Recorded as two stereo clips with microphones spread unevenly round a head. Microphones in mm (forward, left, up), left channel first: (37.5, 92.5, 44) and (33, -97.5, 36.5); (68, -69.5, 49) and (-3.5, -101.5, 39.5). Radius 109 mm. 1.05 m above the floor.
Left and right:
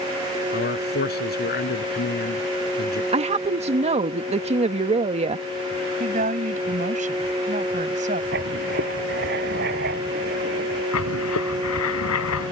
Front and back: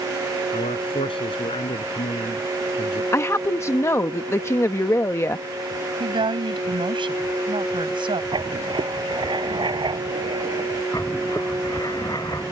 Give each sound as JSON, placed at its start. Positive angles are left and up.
{"t": 0.5, "sound": "a man speaking", "azimuth_deg": 50}
{"t": 3.1, "sound": "a woman speaking", "azimuth_deg": -35}
{"t": 6.0, "sound": "a woman speaking", "azimuth_deg": -150}
{"t": 8.3, "sound": "writing", "azimuth_deg": -135}
{"t": 10.9, "sound": "writing", "azimuth_deg": 95}